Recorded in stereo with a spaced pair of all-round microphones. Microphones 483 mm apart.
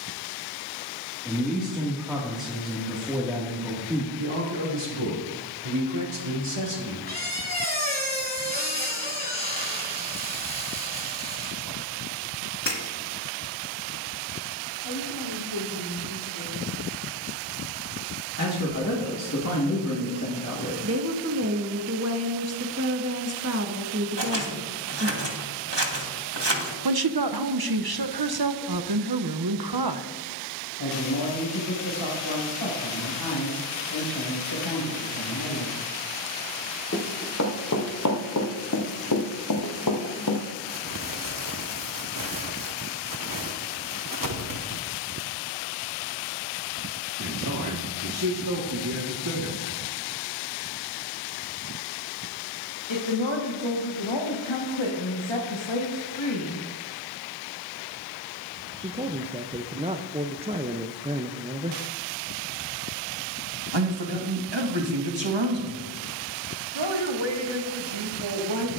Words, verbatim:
In the eastern provinces and before that in Coquille, the author of this book regrets the necessity As for Paredes, the fine mover we went out with, they were familiar with the way in which the caravans traveled through the desert. When she got home, she shut herself up in her room and cried. Every morning she took herself one step on her eyes and turned to family from home. In time, the sister began to sing. If the Lord is over, it will always come quick and set the slaves free. She told us that they could not afford to try any experiment, however. I have forgotten everything that surrounds me. Throw it away against the people one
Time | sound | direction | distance
1.2 | a man speaking | centre (ahead or behind) | 1.9 m
4.2 | a man speaking | 75° right (ahead or behind) | 2.5 m
7.1 | a squeak | 20° right (ahead or behind) | 3.5 m
12.7 | breaking glass | 60° left (ahead or behind) | 2.5 m
14.8 | a woman speaking | 65° left (ahead or behind) | 3 m
18.4 | a man speaking | 30° left (ahead or behind) | 1.7 m
20.8 | a woman speaking | 30° right (ahead or behind) | 1.4 m
24.2 | scissors | 60° right (ahead or behind) | 1.5 m
26.9 | a woman speaking | 50° right (ahead or behind) | 0.7 m
30.8 | a man speaking | 55° left (ahead or behind) | 6 m
36.9 | running footsteps | 30° left (ahead or behind) | 2 m
40.7 | crumpling | 40° right (ahead or behind) | 1.0 m
47.2 | a man speaking | 50° right (ahead or behind) | 2 m
52.9 | a woman speaking | 65° left (ahead or behind) | 1.6 m
58.8 | a man speaking | 15° right (ahead or behind) | 0.5 m
63.7 | a man speaking | 60° right (ahead or behind) | 1.6 m
66.8 | a woman speaking | 60° right (ahead or behind) | 1.7 m